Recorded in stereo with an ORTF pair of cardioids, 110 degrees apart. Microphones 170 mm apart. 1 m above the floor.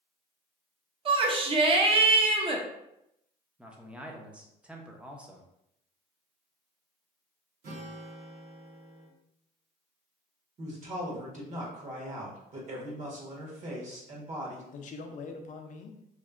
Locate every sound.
1.1 s a shout: 30° right, 0.7 m
3.6 s a man speaking: 5° right, 0.6 m
7.6 s a guitar: 55° right, 1.3 m
10.6 s a man speaking: 45° right, 1.4 m
14.7 s a man speaking: 50° left, 0.6 m